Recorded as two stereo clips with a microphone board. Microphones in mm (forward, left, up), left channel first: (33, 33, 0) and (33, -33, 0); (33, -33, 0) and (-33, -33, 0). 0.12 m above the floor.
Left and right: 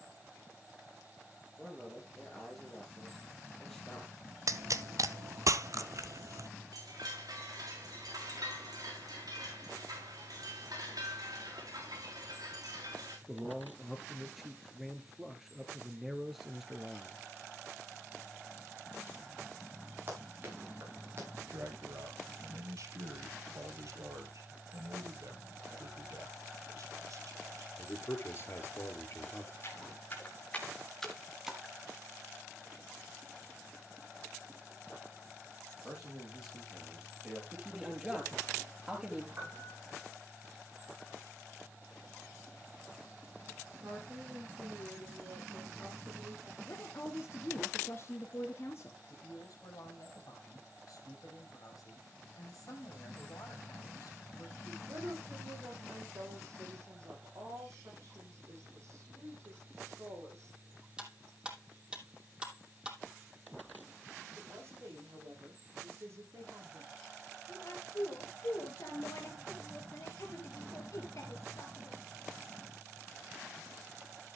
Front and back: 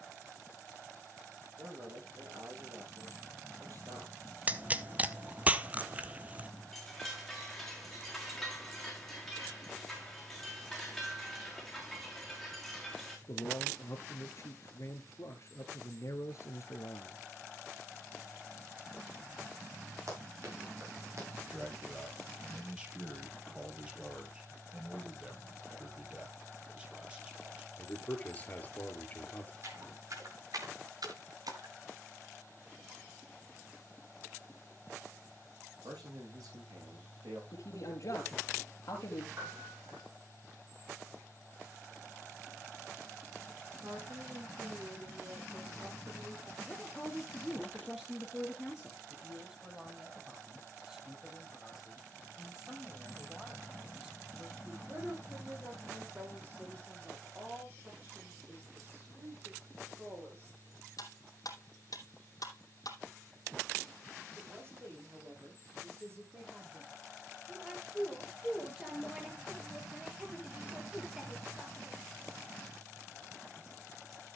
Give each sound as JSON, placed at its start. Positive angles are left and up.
{"t": 1.6, "sound": "a man speaking", "azimuth_deg": 175, "distance_m": 4.0}
{"t": 4.5, "sound": "a pop", "azimuth_deg": -115, "distance_m": 0.6}
{"t": 6.7, "sound": "a chime", "azimuth_deg": -90, "distance_m": 3.5}
{"t": 13.3, "sound": "a man speaking", "azimuth_deg": -5, "distance_m": 1.8}
{"t": 20.1, "sound": "running footsteps", "azimuth_deg": -145, "distance_m": 6.5}
{"t": 21.4, "sound": "a man speaking", "azimuth_deg": -110, "distance_m": 3.5}
{"t": 27.8, "sound": "a man speaking", "azimuth_deg": 55, "distance_m": 2.5}
{"t": 29.6, "sound": "footsteps", "azimuth_deg": 140, "distance_m": 3.5}
{"t": 35.8, "sound": "a man speaking", "azimuth_deg": -170, "distance_m": 6.5}
{"t": 37.5, "sound": "a man speaking", "azimuth_deg": -10, "distance_m": 3.0}
{"t": 39.4, "sound": "a piano", "azimuth_deg": -145, "distance_m": 6.5}
{"t": 43.8, "sound": "a woman speaking", "azimuth_deg": -160, "distance_m": 6.0}
{"t": 46.6, "sound": "a woman speaking", "azimuth_deg": 95, "distance_m": 1.5}
{"t": 49.1, "sound": "a woman speaking", "azimuth_deg": 100, "distance_m": 3.5}
{"t": 54.6, "sound": "a woman speaking", "azimuth_deg": -125, "distance_m": 7.0}
{"t": 61.0, "sound": "cutlery clinking", "azimuth_deg": -15, "distance_m": 3.0}
{"t": 64.3, "sound": "a woman speaking", "azimuth_deg": -130, "distance_m": 6.5}
{"t": 67.5, "sound": "a woman speaking", "azimuth_deg": 100, "distance_m": 2.5}